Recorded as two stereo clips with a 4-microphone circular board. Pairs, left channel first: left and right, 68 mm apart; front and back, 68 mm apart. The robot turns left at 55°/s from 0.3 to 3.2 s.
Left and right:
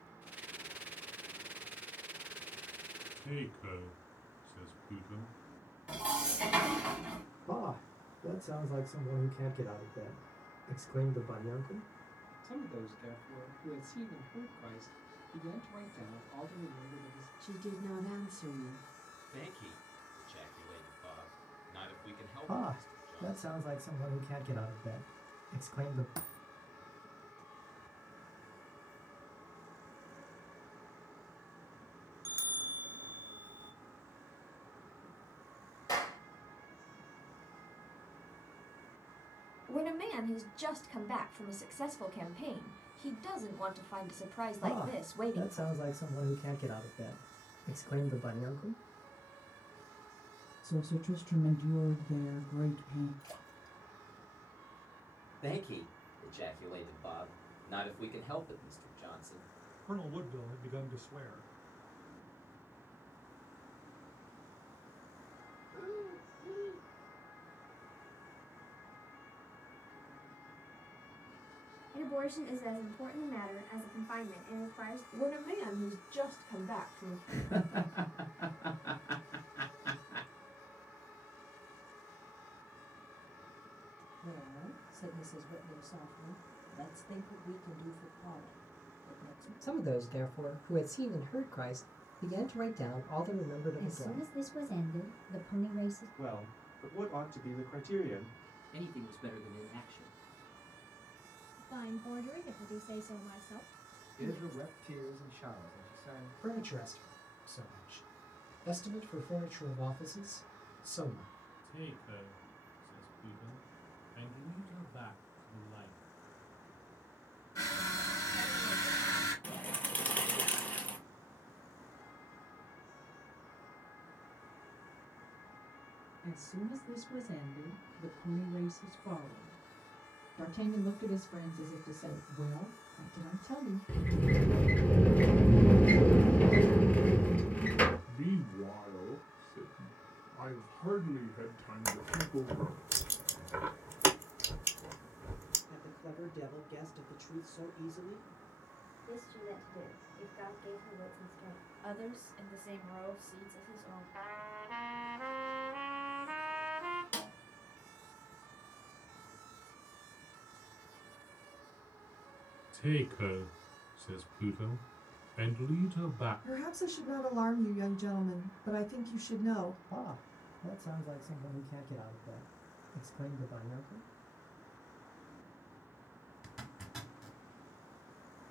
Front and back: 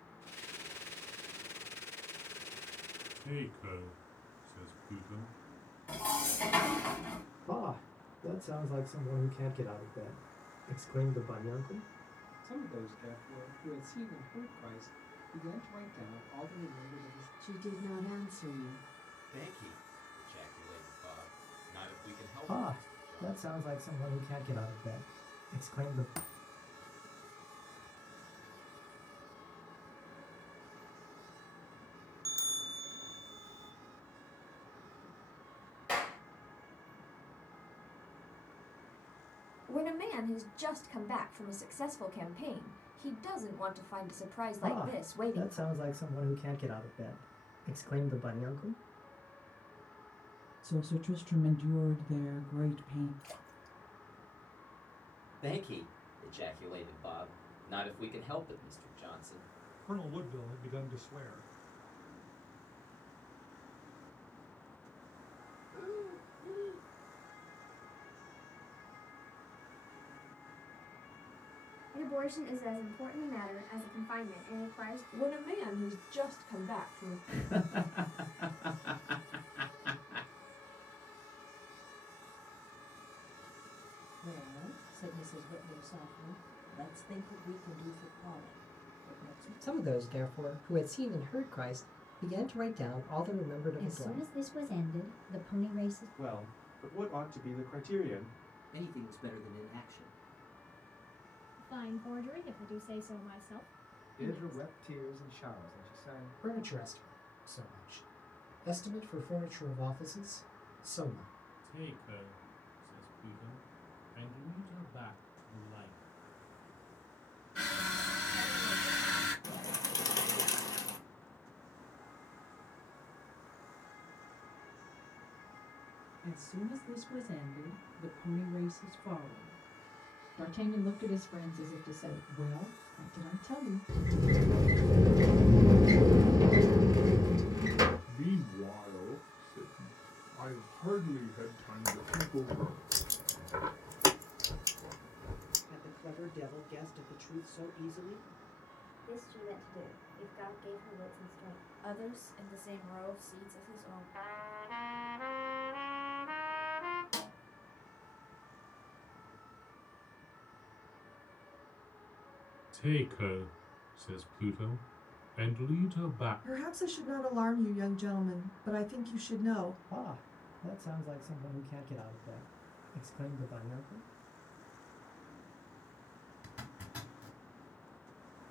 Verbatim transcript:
Keiko, says Pluto. Ah, that sounds like someone who can't get out of bed, exclaimed the bunny uncle. Some of those, therefore, who had seen and heard Christ began to write down all the reminders of his... She did not answer you. Becky, ejaculated Bob. Not if we can help ah, Mister John. That sounds like someone who can't get out of bed, exclaimed the... When a man has just come back from a successful campaign, he doesn't want to find a surprise like ah, this waiting. That sounds like someone who can't get out of bed, exclaimed the bunny uncle. So Sir Tristram endured their great pain. Becky, ejaculated Bob. Not if we can help it, Mister Johnson. Colonel Woodville had begun to swear. An abortion is as important a matter as a confinement and requires... When a man who's just come back from... Well, said Missus Whitmore softly, let's think what we can do for Polly. Some of those, therefore, who had seen and heard Christ, began to write down all they remembered of his life. As soon as this was ended, the pony races... Well, but what ought to be the criterion? Anything was better than inaction. Fine forgery, if I do say so myself. Deirdre wept tears and showers as she sang. Furniture estimate, so much. Estimate for furniture of offices, so much. Take her, says Pluto, and lead her back to the light. As soon as this was ended, the pony races followed. D'Artagnan looked at his friends as if to say, well, what did I tell you? Meanwhile, I've hardly had time to think over. Had the clever devil guessed at the truth so easily? This she meant to do, if God gave her wits and strength. Others in the same row of seats as his own. Take her, says Pluto, and lead her back. Perhaps I should not alarm you, young gentlemen, but I think you should know. Ah, that sounds like someone who can't get out of bed, exclaimed the bunny uncle.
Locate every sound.
3.1 s a man speaking: 145° left, 1.4 m; by 5.4 s 140° left, 1.4 m
5.9 s dishes clattering: 30° right, 1.0 m
7.5 s a man speaking: 45° left, 3 m
12.4 s a man speaking: 15° left, 1.5 m
17.4 s a woman speaking: straight ahead, 1.2 m
19.3 s a man speaking: 175° right, 1.2 m
22.5 s a man speaking: 130° right, 1.3 m
26.2 s a dropped coin: 95° right, 0.6 m
32.2 s a bell: 145° right, 0.6 m
35.9 s a clap: 75° left, 2.5 m
39.7 s a woman speaking: 5° left, 1.3 m
44.6 s a man speaking: 70° left, 2 m
50.6 s a woman speaking: 90° left, 2 m
53.2 s a splash: 80° left, 3 m
55.4 s a man speaking: 50° left, 3 m
59.9 s a man speaking: 115° right, 1.4 m
65.7 s breathing: 45° left, 1.9 m
71.9 s a woman speaking: 40° left, 1.9 m
75.1 s a woman speaking: 70° left, 1.1 m
77.3 s laughter: 55° left, 3 m
84.2 s a woman speaking: 75° left, 2.5 m
89.6 s a man speaking: 85° left, 2.0 m
93.8 s a woman speaking: 80° left, 2.5 m
96.2 s a man speaking: 50° left, 1.9 m
98.7 s a man speaking: 20° left, 1.8 m
101.6 s a woman speaking: 60° left, 2.5 m
104.2 s a man speaking: 55° right, 1.2 m
106.4 s a man speaking: 40° left, 2 m
111.6 s a man speaking: 35° left, 2.5 m
117.5 s crushing: 75° left, 2.5 m
119.4 s a bird: 25° left, 0.8 m
126.2 s a woman speaking: 50° left, 2.5 m
130.4 s a woman speaking: 60° left, 1.9 m
133.9 s a sliding door: 160° left, 0.6 m
138.1 s a man speaking: 50° left, 2 m
141.8 s crushing: 150° right, 0.9 m
145.7 s a man speaking: 65° left, 2.5 m
149.1 s a woman speaking: 45° left, 2 m
151.8 s a woman speaking: 35° right, 1.4 m
154.1 s a trumpet: 130° right, 1.0 m
157.1 s a snare drum: 30° left, 0.8 m
162.7 s a man speaking: 110° right, 1.2 m
166.4 s a woman speaking: 90° left, 2 m
169.9 s a man speaking: 75° left, 3 m
176.4 s a zipper: 160° right, 1.2 m